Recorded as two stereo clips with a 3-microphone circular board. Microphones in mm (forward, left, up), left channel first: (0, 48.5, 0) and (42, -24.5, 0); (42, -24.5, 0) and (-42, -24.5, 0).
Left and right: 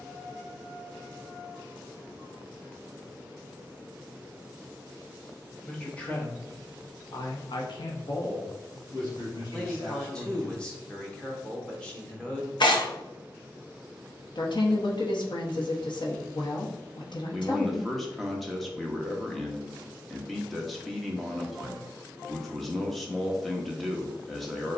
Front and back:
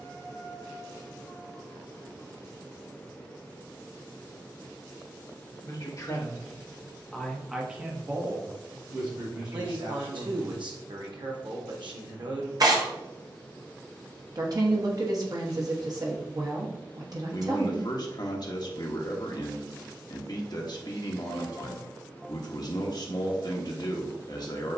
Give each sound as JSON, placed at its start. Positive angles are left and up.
{"t": 5.6, "sound": "a man speaking", "azimuth_deg": 40, "distance_m": 1.4}
{"t": 9.5, "sound": "a man speaking", "azimuth_deg": -165, "distance_m": 0.7}
{"t": 12.6, "sound": "tearing paper", "azimuth_deg": 145, "distance_m": 0.7}
{"t": 14.3, "sound": "a woman speaking", "azimuth_deg": 140, "distance_m": 1.0}
{"t": 17.3, "sound": "a man speaking", "azimuth_deg": 30, "distance_m": 0.8}